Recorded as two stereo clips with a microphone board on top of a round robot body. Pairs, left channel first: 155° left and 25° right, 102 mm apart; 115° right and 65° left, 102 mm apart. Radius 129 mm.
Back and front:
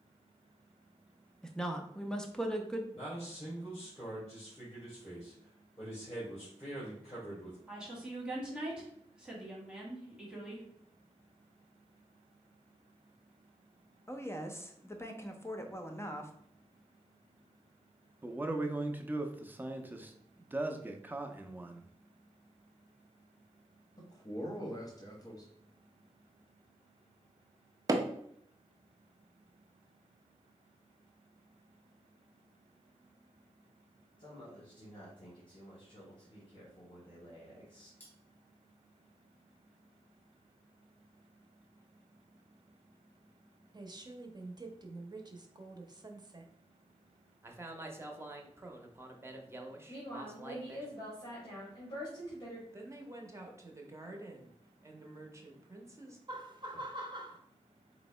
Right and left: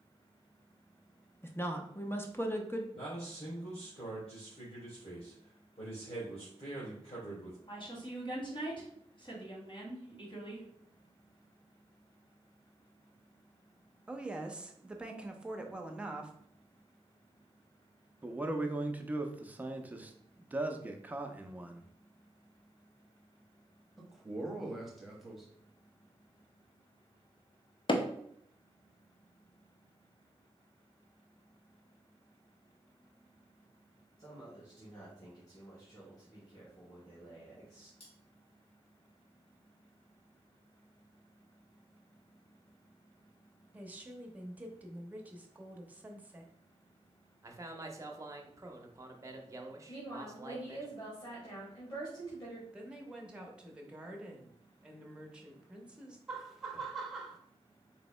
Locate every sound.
1.4 s a woman speaking: 130° right, 0.6 m
2.9 s a man speaking: 135° right, 2.5 m
7.7 s a woman speaking: 105° right, 1.8 m
14.1 s a woman speaking: 135° left, 0.7 m
18.2 s a man speaking: 20° left, 0.6 m
24.0 s a man speaking: 155° left, 1.0 m
27.9 s hammering: 75° right, 0.5 m
34.2 s a man speaking: 165° right, 1.8 m
38.0 s cutlery clinking: 130° right, 1.9 m
43.7 s a woman speaking: straight ahead, 0.9 m
47.4 s a man speaking: 30° left, 0.8 m
49.9 s a woman speaking: 155° right, 1.8 m
52.7 s a woman speaking: straight ahead, 1.0 m
56.3 s laughter: 20° right, 0.9 m